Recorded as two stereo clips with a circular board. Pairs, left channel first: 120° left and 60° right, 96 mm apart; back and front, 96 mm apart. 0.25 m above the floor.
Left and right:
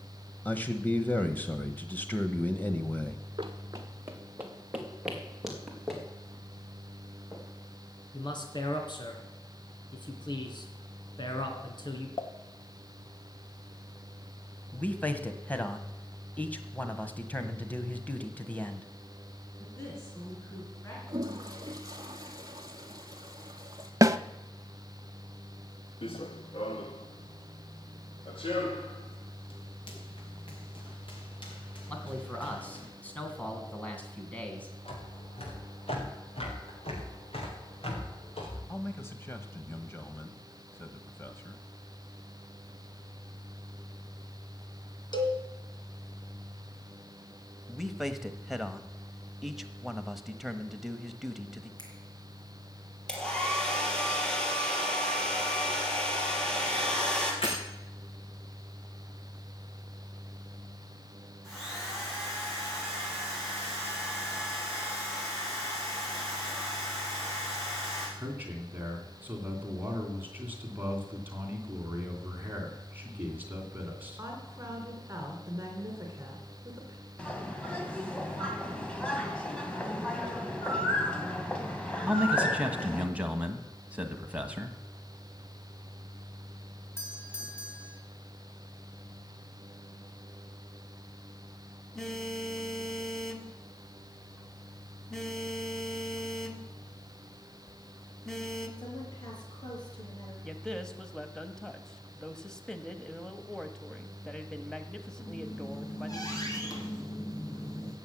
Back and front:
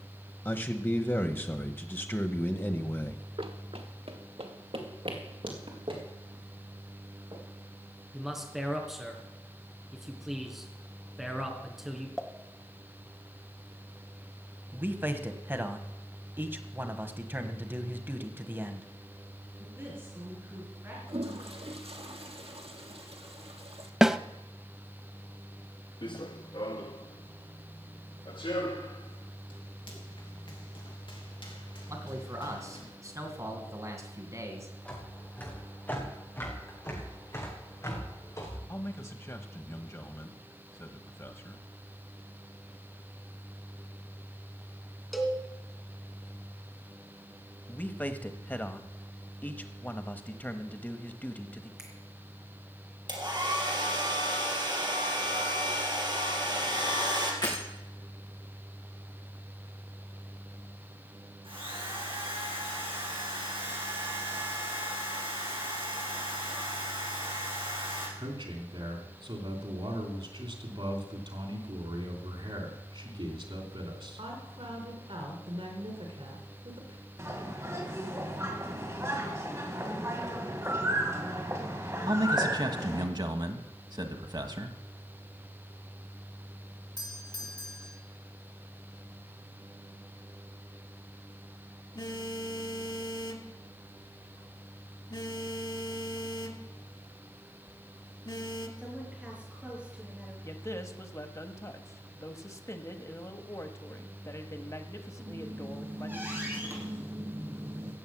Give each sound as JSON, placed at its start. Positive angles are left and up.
{"t": 0.5, "sound": "a man speaking", "azimuth_deg": 155, "distance_m": 1.0}
{"t": 3.4, "sound": "running footsteps", "azimuth_deg": -20, "distance_m": 1.5}
{"t": 8.1, "sound": "a man speaking", "azimuth_deg": 85, "distance_m": 2.5}
{"t": 12.2, "sound": "a pop", "azimuth_deg": 90, "distance_m": 0.7}
{"t": 14.7, "sound": "a man speaking", "azimuth_deg": 55, "distance_m": 1.3}
{"t": 19.6, "sound": "a woman speaking", "azimuth_deg": 60, "distance_m": 3.5}
{"t": 21.1, "sound": "a toilet flushing", "azimuth_deg": -10, "distance_m": 1.3}
{"t": 24.0, "sound": "a snare drum", "azimuth_deg": -80, "distance_m": 0.6}
{"t": 26.0, "sound": "running footsteps", "azimuth_deg": 140, "distance_m": 0.9}
{"t": 31.9, "sound": "a man speaking", "azimuth_deg": 50, "distance_m": 2.5}
{"t": 34.9, "sound": "footsteps", "azimuth_deg": 105, "distance_m": 5.0}
{"t": 38.7, "sound": "a man speaking", "azimuth_deg": 155, "distance_m": 1.3}
{"t": 45.1, "sound": "a cowbell", "azimuth_deg": 90, "distance_m": 2.5}
{"t": 47.7, "sound": "a man speaking", "azimuth_deg": -145, "distance_m": 1.0}
{"t": 51.8, "sound": "a finger snap", "azimuth_deg": 85, "distance_m": 3.5}
{"t": 53.1, "sound": "a hair dryer", "azimuth_deg": 40, "distance_m": 3.0}
{"t": 57.4, "sound": "breaking glass", "azimuth_deg": 135, "distance_m": 4.5}
{"t": 61.4, "sound": "a drill", "azimuth_deg": 25, "distance_m": 7.5}
{"t": 68.2, "sound": "a man speaking", "azimuth_deg": 5, "distance_m": 3.0}
{"t": 74.2, "sound": "a woman speaking", "azimuth_deg": -5, "distance_m": 3.0}
{"t": 77.2, "sound": "a bird", "azimuth_deg": 45, "distance_m": 2.0}
{"t": 82.1, "sound": "a man speaking", "azimuth_deg": 10, "distance_m": 1.4}
{"t": 87.0, "sound": "a doorbell", "azimuth_deg": 170, "distance_m": 2.0}
{"t": 92.0, "sound": "a phone buzzing", "azimuth_deg": -155, "distance_m": 1.4}
{"t": 98.8, "sound": "a woman speaking", "azimuth_deg": 80, "distance_m": 5.0}
{"t": 100.4, "sound": "a man speaking", "azimuth_deg": -165, "distance_m": 1.2}
{"t": 105.2, "sound": "a squeak", "azimuth_deg": 70, "distance_m": 2.5}